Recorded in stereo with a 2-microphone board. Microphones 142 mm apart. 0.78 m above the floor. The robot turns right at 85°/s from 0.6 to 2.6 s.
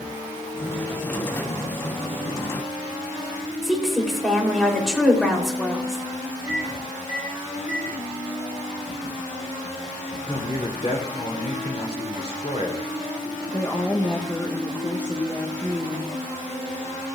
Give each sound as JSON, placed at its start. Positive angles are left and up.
{"t": 3.6, "sound": "a woman speaking", "side_deg": 0, "distance_m": 3.0}
{"t": 6.5, "sound": "a microwave", "side_deg": 70, "distance_m": 6.0}
{"t": 10.3, "sound": "a man speaking", "side_deg": 45, "distance_m": 3.0}
{"t": 13.5, "sound": "a woman speaking", "side_deg": 15, "distance_m": 1.0}